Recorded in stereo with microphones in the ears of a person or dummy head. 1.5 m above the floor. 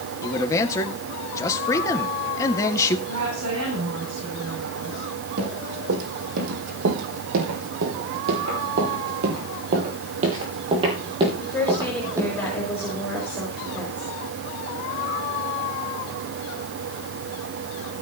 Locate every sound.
0.2 s a man speaking: 20° left (ahead or behind), 1.5 m
3.1 s a woman speaking: 90° right, 6 m
5.4 s running footsteps: 65° right (ahead or behind), 4.5 m; by 12.3 s 20° right (ahead or behind), 4 m
11.4 s a woman speaking: 5° left (ahead or behind), 5 m